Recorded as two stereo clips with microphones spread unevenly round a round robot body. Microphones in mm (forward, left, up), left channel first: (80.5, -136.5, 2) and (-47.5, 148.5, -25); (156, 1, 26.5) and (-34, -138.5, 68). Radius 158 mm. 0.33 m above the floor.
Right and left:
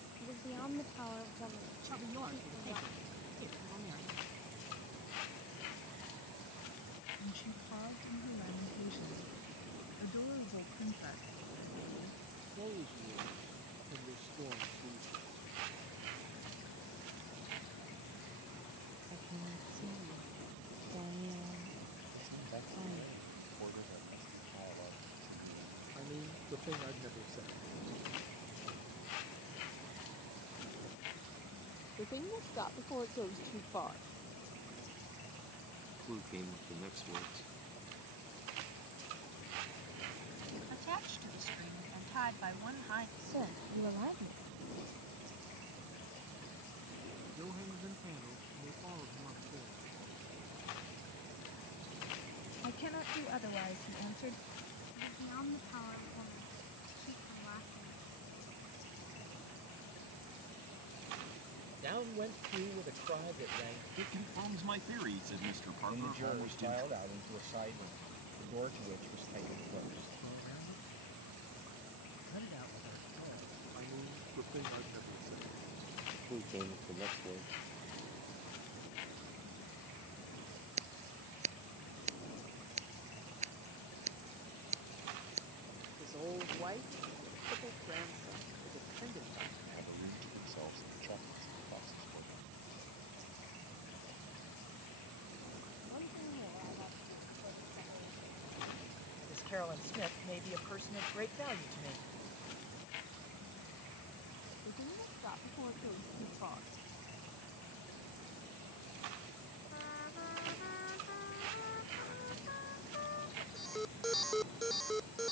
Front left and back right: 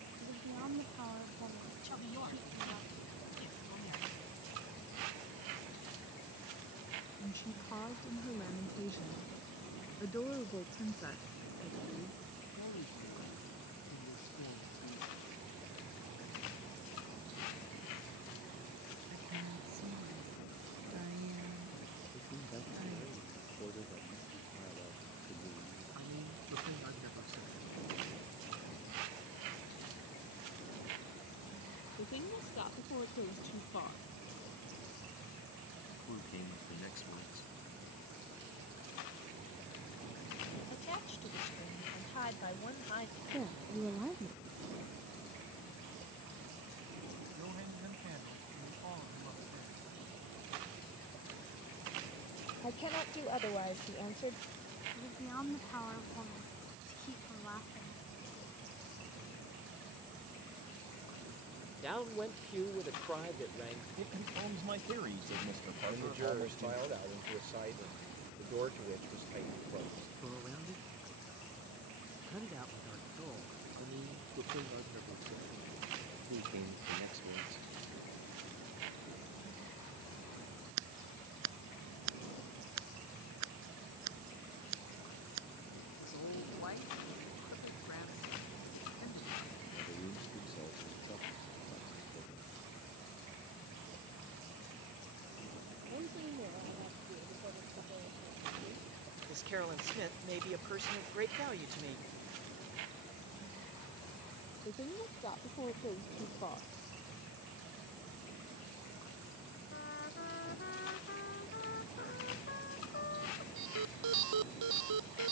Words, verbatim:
It is beyond the power of government to be yours. And she paused in her lamentation. Adorable princess, said he. Very true, in your scorn too. I cannot see you. Diane. Isn't that right? Ordered Princess Diana, said he. I mean, the thing I've never said. The thing will stop before it goes too far. Who came with the next words? Attached to the string and tied by one hind... So, you alight me. Joe handed them candles, and they followed him upstairs. I cannot do otherwise, he answered. It is beyond the power of woman to keep from laughing. Down went Pew with a cry that rang. It confirms my theory, said Mister Parker. And the jurors filed out into a side room, the door to which was tightly closed. Go around it quickly. Cut it out with our dull. I mean, the thing I've never said. Who came with the next words? His old wife and a crippled grandson with a tendon heart had arranged themselves in the check-in spot boxes for him. One thing more I have to do before the separation is complete. This Carolyn Smith may be a person of great value to me. The thing will stop before it goes too far.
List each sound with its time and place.
0.2 s a woman speaking: 150° right
1.8 s a woman speaking: 35° left
7.2 s a woman speaking: 40° right
12.6 s a man speaking: 45° left
19.1 s a woman speaking: 170° right
22.1 s a man speaking: 120° left
25.9 s a man speaking: 165° right
32.0 s a woman speaking: 15° left
35.9 s a man speaking: 25° left
40.7 s a woman speaking: 90° left
43.2 s a woman speaking: 130° left
47.4 s a man speaking: 165° right
52.6 s a woman speaking: 25° right
55.0 s a woman speaking: 45° right
61.8 s a man speaking: 110° left
64.0 s a man speaking: 155° left
65.9 s a man speaking: 165° left
70.2 s a man speaking: 60° right
73.8 s a man speaking: 165° left
76.1 s a man speaking: 160° right
80.8 s scissors: 175° right
86.0 s a woman speaking: 35° left
89.7 s a man speaking: 115° left
95.9 s a woman speaking: 95° right
99.3 s a man speaking: 150° right
104.7 s a woman speaking: 30° right
109.7 s a trumpet: 10° right
113.5 s an alarm: 155° right